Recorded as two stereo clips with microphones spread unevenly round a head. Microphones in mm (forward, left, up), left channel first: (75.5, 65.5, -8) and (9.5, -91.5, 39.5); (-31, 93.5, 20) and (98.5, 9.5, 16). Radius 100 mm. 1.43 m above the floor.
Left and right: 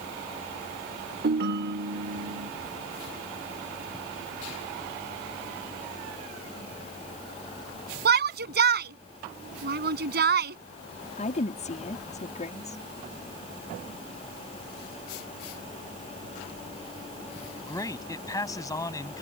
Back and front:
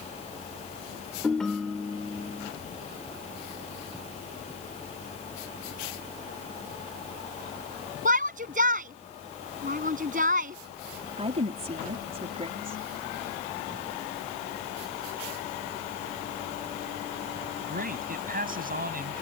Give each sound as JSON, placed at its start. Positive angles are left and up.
{"t": 1.2, "sound": "a ringtone", "azimuth_deg": -125}
{"t": 8.1, "sound": "a shout", "azimuth_deg": -85}
{"t": 11.2, "sound": "a woman speaking", "azimuth_deg": 15}
{"t": 17.6, "sound": "a man speaking", "azimuth_deg": -5}